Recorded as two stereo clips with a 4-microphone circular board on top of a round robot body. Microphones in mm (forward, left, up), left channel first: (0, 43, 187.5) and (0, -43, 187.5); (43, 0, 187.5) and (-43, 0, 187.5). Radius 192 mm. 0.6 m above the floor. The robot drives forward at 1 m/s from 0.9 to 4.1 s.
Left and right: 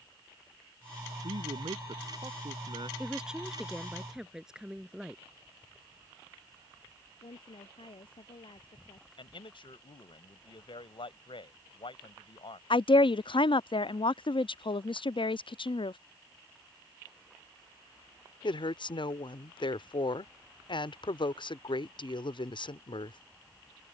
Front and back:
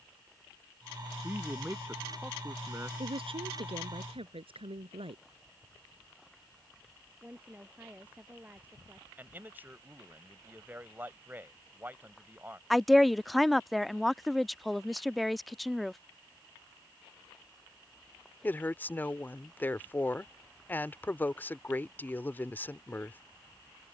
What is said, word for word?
We will make the toughest mess. It was changed again by Temperance coming with light. Once in Ohio, several lads request. An immature Uluran would be a very light gray, white under the arm. I dare you to climb up there and walk the ridgepole of Mister Barry's kitchen roof. It hurts no one, therefore, and provokes a great deal of innocent mirth.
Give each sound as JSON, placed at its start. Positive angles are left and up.
{"t": 1.2, "sound": "a man speaking", "azimuth_deg": -110}
{"t": 3.0, "sound": "a woman speaking", "azimuth_deg": -175}
{"t": 7.2, "sound": "a woman speaking", "azimuth_deg": 105}
{"t": 9.2, "sound": "a man speaking", "azimuth_deg": 110}
{"t": 12.7, "sound": "a woman speaking", "azimuth_deg": 90}
{"t": 18.4, "sound": "a woman speaking", "azimuth_deg": 70}